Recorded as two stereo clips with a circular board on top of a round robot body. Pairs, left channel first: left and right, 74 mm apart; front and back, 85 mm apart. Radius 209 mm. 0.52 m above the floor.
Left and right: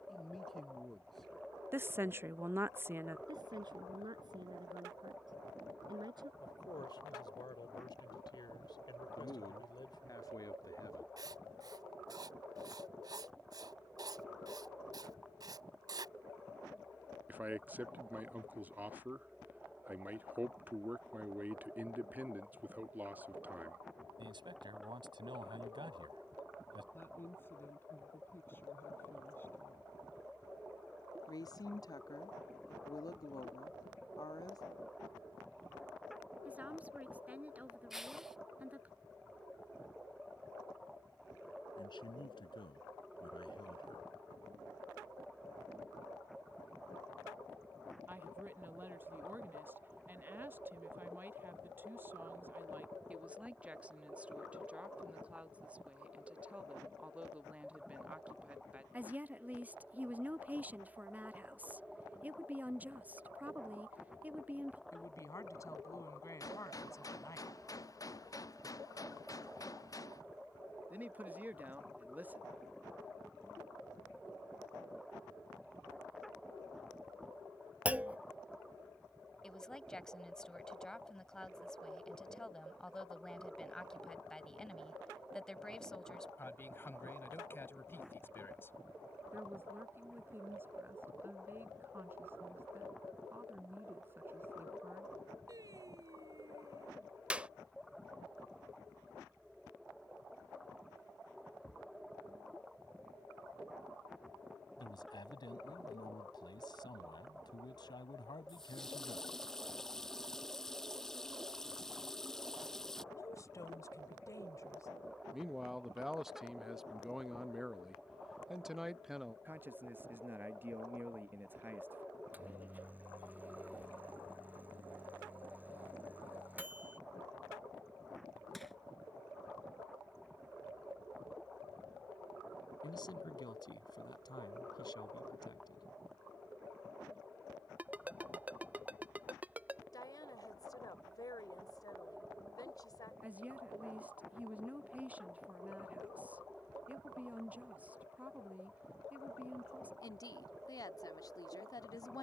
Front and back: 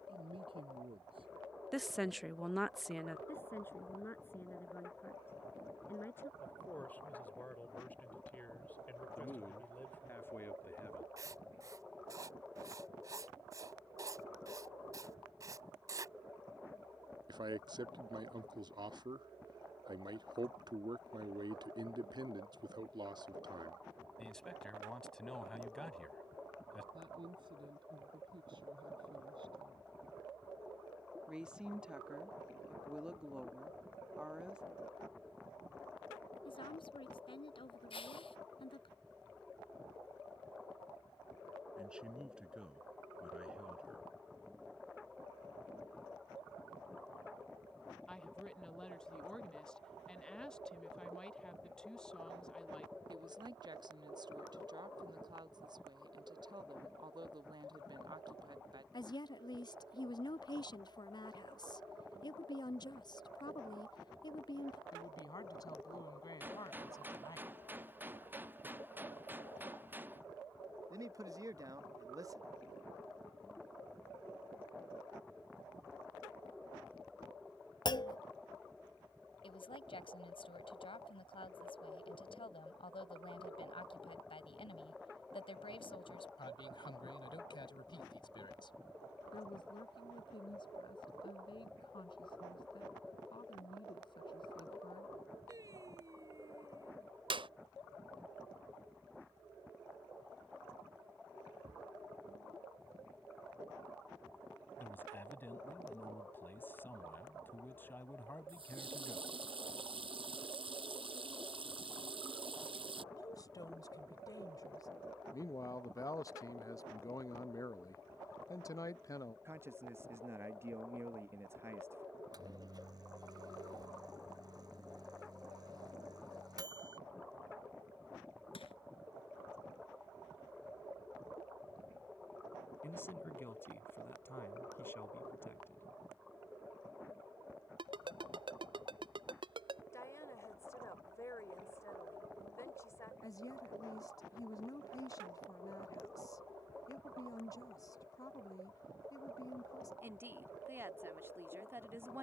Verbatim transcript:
Meeting Woods. This century will not see another. This century will not see another Bonaparte. In my took. Of course, Missus Bartle burst into tears and requested to be led halfway up the heavens. If I accepted my uncle's offer, I might hope to work my way to independence without loss of time. The inspector wants to know how you got here. But that incident of the picture had finished. Racine Tucker, Willa Glover, Aras. His arms were extended over the rail, and the... And she moved to go, but I held her. I have written a letter to the organist and asked him if I might have the two songs I like. It was like Jackson and Stewart to drop from the clouds this way and to tell them, although the land had been occupied by... As yet, at least, he was no patient for a madhouse. It would be unjust. Probably, it would be... Imp- it would be hard to tell blue and gray apart on such a night. Then he put his ear down and listened. It was like Jackson and Stewart to drop from the clouds this way and to tell them, although the land had been occupied by the enemy, that their brave soldiers... I'm being hungry, and I don't care to repeat the experience. There was lurking within his breast a vague consciousness that father needed such a safeguard. There was evidently an old place somewhere to which I would hardly care to go. Stones can be dangerous. Meanwhile, the ballast team has been going on merrily. And tonight, Penno. Consciousness is not ideal merely in its highest. Innocent or guilty, for that time he shall be protected. Diana had stood up very unsteadily. Then she sat. As yet, at least, he was no patient for a madhouse. It would be unjust. Probably, it would be impossible. Indeed, they had so much leisure that it is one.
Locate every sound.
0.1 s a man speaking: 175° left
1.7 s a woman speaking: 95° right
3.3 s a woman speaking: 65° right
6.4 s a man speaking: 70° left
9.1 s a man speaking: 60° left
11.2 s writing: 130° right
17.3 s a man speaking: 155° right
24.2 s a man speaking: 85° right
26.9 s a woman speaking: 150° left
31.3 s a woman speaking: 100° left
36.5 s a woman speaking: 20° right
37.9 s breaking glass: 5° right
41.8 s a man speaking: 100° left
48.1 s a woman speaking: 75° right
53.1 s a woman speaking: 160° right
58.9 s a woman speaking: 25° right
64.9 s a woman speaking: 40° left
66.4 s a gunshot: 115° left
70.9 s a man speaking: 150° right
77.8 s a clunk: 20° right
79.4 s a woman speaking: 10° left
86.4 s a man speaking: 30° left
89.3 s a woman speaking: 30° right
95.5 s singing: 130° right
97.3 s a clap: 165° right
101.6 s a thud: 155° left
104.8 s a man speaking: 65° left
108.5 s a running tap: 175° left
113.1 s a woman speaking: 45° left
115.3 s a man speaking: 10° right
119.5 s a man speaking: 140° right
122.1 s a microwave: 155° right
128.5 s crushing: straight ahead
132.8 s a man speaking: 65° left
137.8 s a ringtone: 160° right
139.9 s a woman speaking: 55° left
143.2 s a woman speaking: 25° right
150.0 s a woman speaking: 120° left